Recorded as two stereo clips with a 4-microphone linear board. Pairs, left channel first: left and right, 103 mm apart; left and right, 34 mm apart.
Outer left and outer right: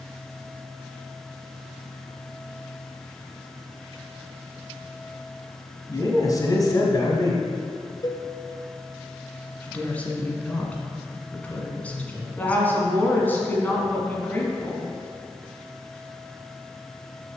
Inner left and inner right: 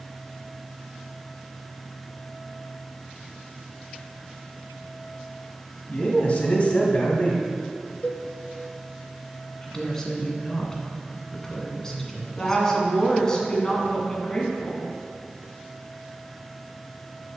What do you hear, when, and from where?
5.9 s a man speaking: 35° left (ahead or behind), 1.9 m
8.0 s a cowbell: 40° left (ahead or behind), 0.7 m
9.6 s a woman speaking: 15° left (ahead or behind), 1.8 m
12.4 s a woman speaking: 15° left (ahead or behind), 2 m